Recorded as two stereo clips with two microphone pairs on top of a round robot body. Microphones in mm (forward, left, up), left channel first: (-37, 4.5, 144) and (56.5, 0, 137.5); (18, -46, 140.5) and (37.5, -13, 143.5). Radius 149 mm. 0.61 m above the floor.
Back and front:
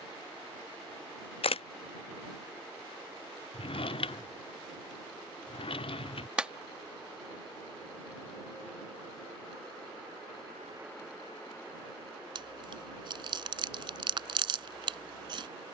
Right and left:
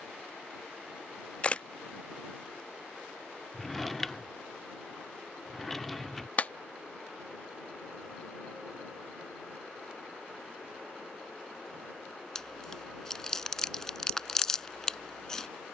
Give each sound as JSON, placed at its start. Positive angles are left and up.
{"t": 1.4, "sound": "a camera shutter", "azimuth_deg": -175}
{"t": 3.5, "sound": "a drawer", "azimuth_deg": 155}
{"t": 6.4, "sound": "a clap", "azimuth_deg": -80}
{"t": 12.3, "sound": "chewing", "azimuth_deg": -40}